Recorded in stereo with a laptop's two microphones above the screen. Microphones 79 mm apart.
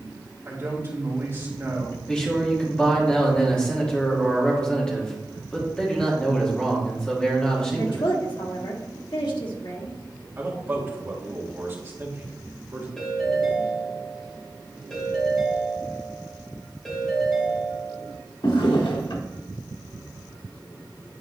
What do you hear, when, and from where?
0.5 s a man speaking: 30° right (ahead or behind), 2.5 m
2.1 s a man speaking: 10° left (ahead or behind), 1.6 m
7.7 s a woman speaking: 75° left (ahead or behind), 1.5 m
10.4 s a man speaking: 30° right (ahead or behind), 1.5 m
13.0 s a ringtone: 5° left (ahead or behind), 2.5 m
18.4 s a drawer: 75° left (ahead or behind), 1.2 m